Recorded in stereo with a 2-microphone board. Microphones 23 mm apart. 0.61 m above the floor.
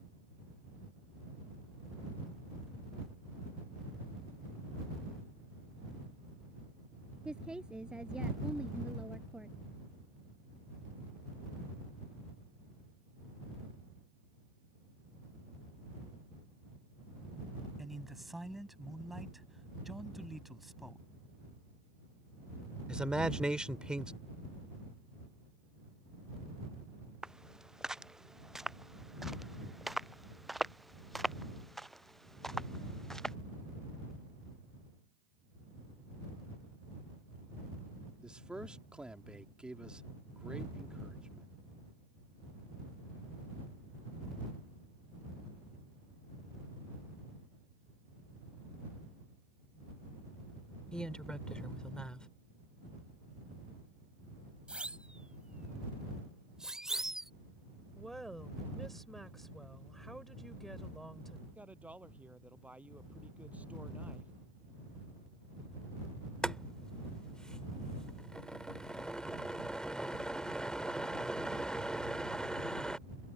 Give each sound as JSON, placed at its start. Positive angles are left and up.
{"t": 7.2, "sound": "a woman speaking", "side_deg": -35}
{"t": 17.8, "sound": "a man speaking", "side_deg": -5}
{"t": 22.9, "sound": "a man speaking", "side_deg": -35}
{"t": 27.2, "sound": "footsteps", "side_deg": -30}
{"t": 38.2, "sound": "a man speaking", "side_deg": -40}
{"t": 50.9, "sound": "a woman speaking", "side_deg": 35}
{"t": 54.7, "sound": "a siren", "side_deg": -50}
{"t": 58.0, "sound": "a woman speaking", "side_deg": 10}
{"t": 61.5, "sound": "a man speaking", "side_deg": -80}
{"t": 66.4, "sound": "boiling", "side_deg": 30}